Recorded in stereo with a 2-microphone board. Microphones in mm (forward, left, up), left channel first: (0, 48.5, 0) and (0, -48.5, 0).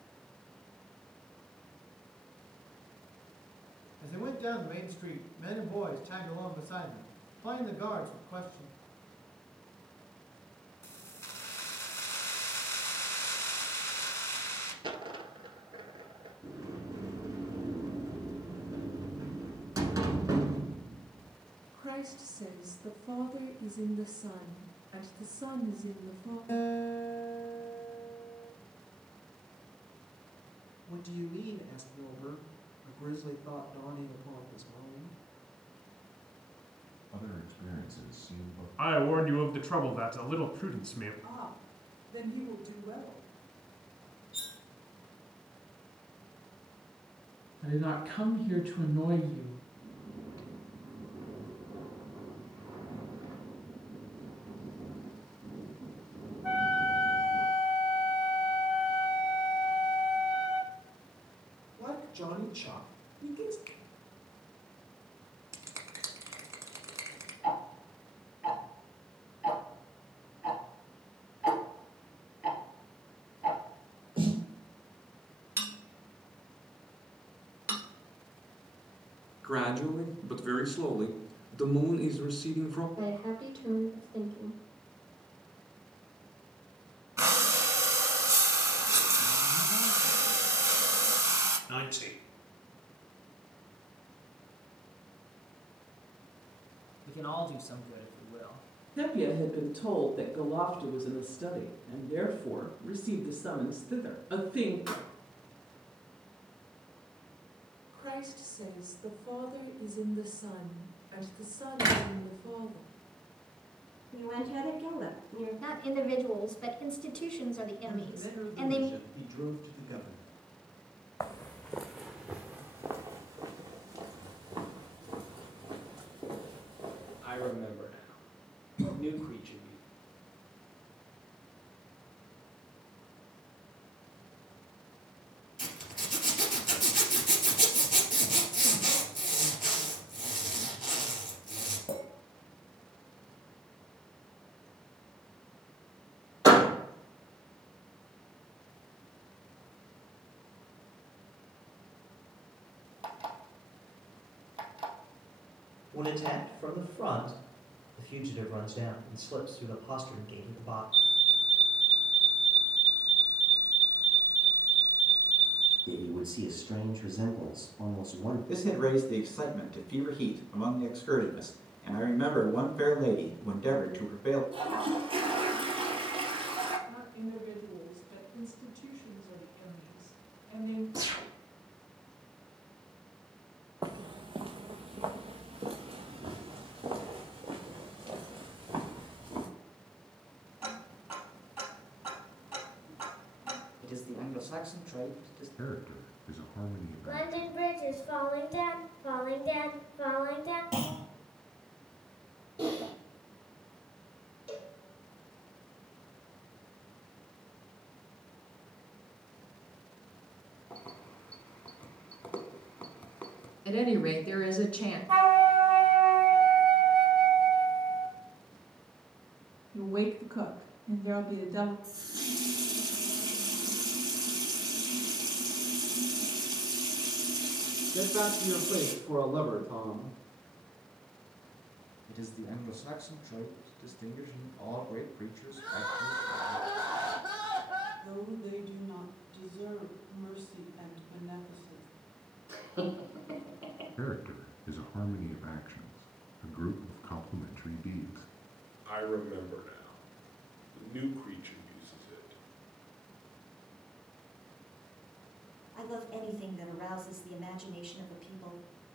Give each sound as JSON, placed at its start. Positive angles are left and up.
{"t": 4.0, "sound": "a man speaking", "side_deg": 20, "distance_m": 1.8}
{"t": 10.8, "sound": "keys jangling", "side_deg": 25, "distance_m": 0.9}
{"t": 14.8, "sound": "a dropped coin", "side_deg": -60, "distance_m": 0.7}
{"t": 16.4, "sound": "a sliding door", "side_deg": -35, "distance_m": 1.1}
{"t": 21.7, "sound": "a woman speaking", "side_deg": -45, "distance_m": 1.7}
{"t": 26.5, "sound": "a guitar", "side_deg": 25, "distance_m": 0.8}
{"t": 30.9, "sound": "a woman speaking", "side_deg": 25, "distance_m": 1.6}
{"t": 37.1, "sound": "a man speaking", "side_deg": 35, "distance_m": 3.5}
{"t": 38.8, "sound": "a man speaking", "side_deg": 10, "distance_m": 1.2}
{"t": 41.2, "sound": "a woman speaking", "side_deg": -40, "distance_m": 1.9}
{"t": 44.3, "sound": "cutlery clinking", "side_deg": 35, "distance_m": 1.5}
{"t": 47.6, "sound": "a woman speaking", "side_deg": -5, "distance_m": 1.8}
{"t": 49.8, "sound": "snoring", "side_deg": -35, "distance_m": 2.0}
{"t": 56.4, "sound": "a flute", "side_deg": -5, "distance_m": 2.0}
{"t": 61.8, "sound": "a man speaking", "side_deg": -35, "distance_m": 3.0}
{"t": 63.7, "sound": "a finger snap", "side_deg": 25, "distance_m": 1.3}
{"t": 65.5, "sound": "a finger snap", "side_deg": -30, "distance_m": 1.0}
{"t": 67.4, "sound": "ticking", "side_deg": -10, "distance_m": 1.9}
{"t": 74.2, "sound": "a snare drum", "side_deg": -65, "distance_m": 1.4}
{"t": 75.6, "sound": "a bell", "side_deg": -25, "distance_m": 1.6}
{"t": 79.4, "sound": "a man speaking", "side_deg": 0, "distance_m": 1.6}
{"t": 83.0, "sound": "a woman speaking", "side_deg": -40, "distance_m": 3.5}
{"t": 87.2, "sound": "breathing", "side_deg": -30, "distance_m": 0.6}
{"t": 91.7, "sound": "a man speaking", "side_deg": 25, "distance_m": 1.3}
{"t": 97.1, "sound": "a man speaking", "side_deg": 30, "distance_m": 1.2}
{"t": 99.0, "sound": "a woman speaking", "side_deg": -10, "distance_m": 3.0}
{"t": 104.9, "sound": "a pop", "side_deg": 0, "distance_m": 2.0}
{"t": 107.9, "sound": "a woman speaking", "side_deg": -50, "distance_m": 2.0}
{"t": 111.8, "sound": "a door slam", "side_deg": -40, "distance_m": 1.9}
{"t": 114.1, "sound": "a woman speaking", "side_deg": -15, "distance_m": 2.5}
{"t": 115.6, "sound": "a woman speaking", "side_deg": 10, "distance_m": 1.2}
{"t": 117.8, "sound": "a man speaking", "side_deg": -35, "distance_m": 1.8}
{"t": 121.2, "sound": "footsteps", "side_deg": 30, "distance_m": 0.6}
{"t": 127.2, "sound": "a man speaking", "side_deg": 0, "distance_m": 2.0}
{"t": 128.8, "sound": "a cough", "side_deg": 25, "distance_m": 3.0}
{"t": 135.6, "sound": "a zipper", "side_deg": 0, "distance_m": 2.5}
{"t": 141.9, "sound": "a clink", "side_deg": -65, "distance_m": 1.9}
{"t": 146.4, "sound": "a door slam", "side_deg": -40, "distance_m": 3.0}
{"t": 153.0, "sound": "an alarm clock", "side_deg": -65, "distance_m": 1.7}
{"t": 155.9, "sound": "a man speaking", "side_deg": -45, "distance_m": 3.5}
{"t": 160.9, "sound": "a fire alarm", "side_deg": -25, "distance_m": 3.5}
{"t": 165.9, "sound": "a man speaking", "side_deg": -55, "distance_m": 2.5}
{"t": 168.5, "sound": "a man speaking", "side_deg": 5, "distance_m": 1.7}
{"t": 174.5, "sound": "a toilet flushing", "side_deg": -70, "distance_m": 1.3}
{"t": 176.9, "sound": "a woman speaking", "side_deg": -35, "distance_m": 3.5}
{"t": 180.9, "sound": "a gunshot", "side_deg": -40, "distance_m": 1.6}
{"t": 183.8, "sound": "footsteps", "side_deg": -40, "distance_m": 0.8}
{"t": 190.6, "sound": "ticking", "side_deg": -25, "distance_m": 3.0}
{"t": 193.8, "sound": "a man speaking", "side_deg": -10, "distance_m": 1.7}
{"t": 195.6, "sound": "a man speaking", "side_deg": 30, "distance_m": 1.4}
{"t": 197.1, "sound": "singing", "side_deg": 40, "distance_m": 1.1}
{"t": 200.7, "sound": "a clunk", "side_deg": -5, "distance_m": 1.9}
{"t": 202.6, "sound": "typing on a keyboard", "side_deg": -45, "distance_m": 2.5}
{"t": 204.5, "sound": "a cowbell", "side_deg": -20, "distance_m": 3.5}
{"t": 210.7, "sound": "keys jangling", "side_deg": 15, "distance_m": 0.8}
{"t": 213.7, "sound": "a woman speaking", "side_deg": 10, "distance_m": 1.4}
{"t": 215.1, "sound": "a flute", "side_deg": -45, "distance_m": 3.5}
{"t": 219.7, "sound": "a woman speaking", "side_deg": -35, "distance_m": 1.6}
{"t": 221.8, "sound": "a running tap", "side_deg": -45, "distance_m": 1.3}
{"t": 227.9, "sound": "a man speaking", "side_deg": -25, "distance_m": 1.4}
{"t": 232.1, "sound": "a man speaking", "side_deg": 30, "distance_m": 2.0}
{"t": 235.6, "sound": "crying", "side_deg": -50, "distance_m": 2.5}
{"t": 238.0, "sound": "a woman speaking", "side_deg": -50, "distance_m": 3.5}
{"t": 242.5, "sound": "laughter", "side_deg": -25, "distance_m": 1.8}
{"t": 244.0, "sound": "a man speaking", "side_deg": 25, "distance_m": 1.2}
{"t": 248.8, "sound": "a man speaking", "side_deg": -25, "distance_m": 1.8}
{"t": 255.7, "sound": "a woman speaking", "side_deg": -5, "distance_m": 3.0}